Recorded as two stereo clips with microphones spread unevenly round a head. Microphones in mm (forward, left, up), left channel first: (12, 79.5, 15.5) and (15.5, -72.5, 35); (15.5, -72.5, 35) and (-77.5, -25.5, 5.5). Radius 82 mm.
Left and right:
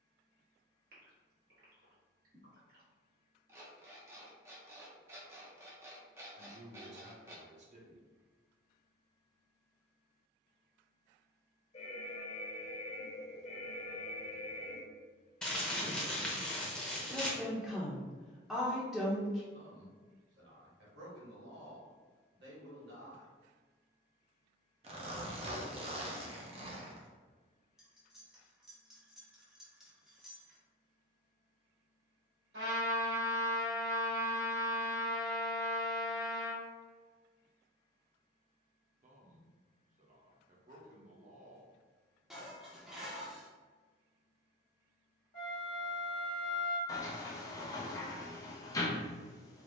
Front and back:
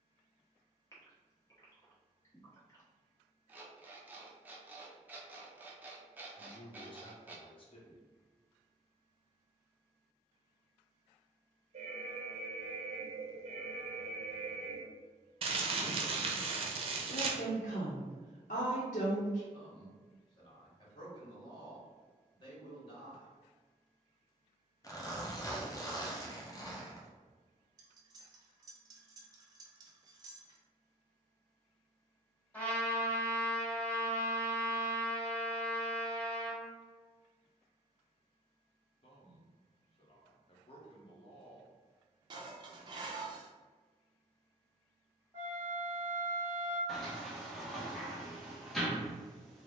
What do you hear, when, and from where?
0.9 s a gasp: 75° right, 1.2 m
3.5 s an alarm clock: 120° right, 0.6 m
6.3 s a man speaking: 50° right, 0.9 m
11.7 s an alarm: 140° left, 0.6 m
15.4 s crumpling: straight behind, 0.6 m
17.1 s a woman speaking: straight ahead, 0.7 m
19.5 s a man speaking: 75° right, 1.7 m
24.8 s a zipper: 55° right, 0.7 m
27.8 s cutlery clinking: 160° right, 0.6 m
32.5 s a trumpet: 90° right, 2.0 m
39.0 s a man speaking: 50° right, 0.9 m
42.3 s dishes clattering: 165° right, 0.5 m
45.3 s a flute: 70° left, 1.2 m
46.9 s a sliding door: 30° left, 0.5 m